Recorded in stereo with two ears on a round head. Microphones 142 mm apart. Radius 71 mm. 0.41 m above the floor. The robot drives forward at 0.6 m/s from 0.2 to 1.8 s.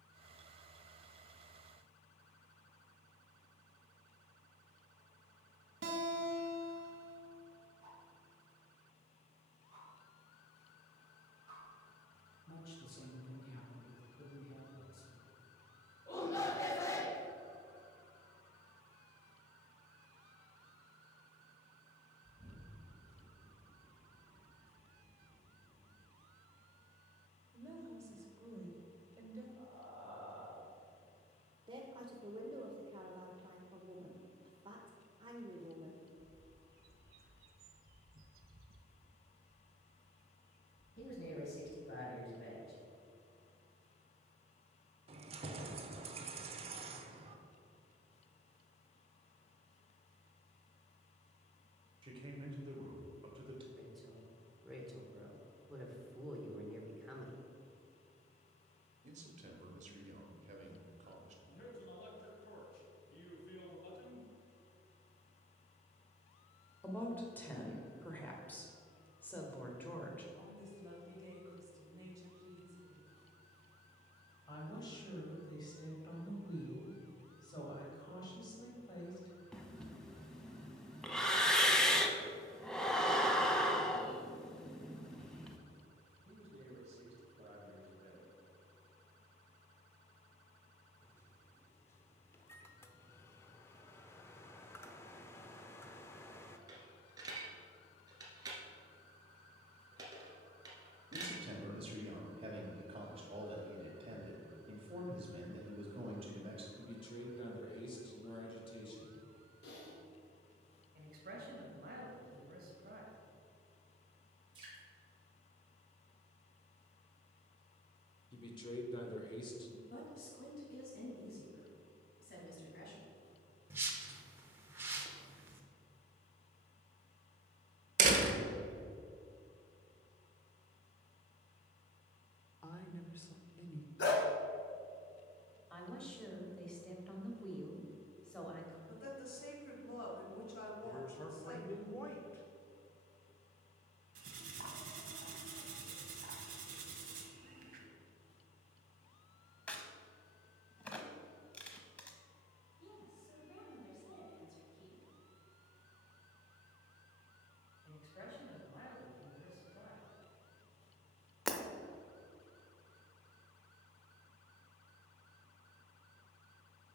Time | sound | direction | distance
5.8 | a guitar | 75° right (ahead or behind) | 1.7 m
7.8 | a whoosh | 25° right (ahead or behind) | 3 m
12.5 | a man speaking | 65° left (ahead or behind) | 3 m
16.1 | a shout | 20° left (ahead or behind) | 0.7 m
22.2 | an explosion | 40° left (ahead or behind) | 3.5 m
27.5 | a woman speaking | 20° right (ahead or behind) | 1.6 m
29.6 | breathing | 5° right (ahead or behind) | 3 m
31.7 | a woman speaking | 30° right (ahead or behind) | 0.9 m
36.2 | a bird | 65° right (ahead or behind) | 0.8 m
41.0 | a man speaking | 65° left (ahead or behind) | 3 m
45.1 | keys jangling | 40° right (ahead or behind) | 0.8 m
52.0 | a man speaking | 30° right (ahead or behind) | 1.7 m
53.8 | a woman speaking | centre (ahead or behind) | 1.2 m
59.0 | a man speaking | 45° right (ahead or behind) | 1.5 m
61.5 | a man speaking | 65° left (ahead or behind) | 2.5 m
66.8 | a woman speaking | 10° left (ahead or behind) | 1.5 m
70.4 | a woman speaking | 20° right (ahead or behind) | 1.8 m
74.5 | a woman speaking | 25° left (ahead or behind) | 2.5 m
79.5 | breathing | 5° left (ahead or behind) | 0.7 m
86.2 | a man speaking | 40° right (ahead or behind) | 2 m
91.0 | a microwave | 15° left (ahead or behind) | 0.6 m
96.7 | a dropped coin | 25° right (ahead or behind) | 1.7 m
101.1 | a man speaking | 40° right (ahead or behind) | 1.3 m
106.8 | a man speaking | 35° left (ahead or behind) | 2 m
109.6 | typing on a keyboard | 80° left | 2.0 m
111.0 | a man speaking | 60° right (ahead or behind) | 1.8 m
114.5 | dripping | 30° right (ahead or behind) | 3.5 m
118.3 | a man speaking | 30° left (ahead or behind) | 1.0 m
119.9 | a woman speaking | 65° left (ahead or behind) | 3 m
123.7 | a whoosh | 15° right (ahead or behind) | 0.9 m
128.0 | a door slam | 50° right (ahead or behind) | 1.2 m
132.6 | a woman speaking | 15° left (ahead or behind) | 0.8 m
134.0 | a dog barking | 80° left | 1.5 m
135.7 | a woman speaking | 5° left (ahead or behind) | 1.5 m
138.9 | a woman speaking | 60° left (ahead or behind) | 2.5 m
140.8 | a man speaking | 15° left (ahead or behind) | 0.8 m
144.2 | cutlery clinking | 55° right (ahead or behind) | 1.4 m
149.7 | a crack | 10° left (ahead or behind) | 1.0 m
152.8 | a woman speaking | 60° left (ahead or behind) | 2.5 m
157.8 | a man speaking | 35° left (ahead or behind) | 2.5 m
161.5 | breaking glass | centre (ahead or behind) | 0.7 m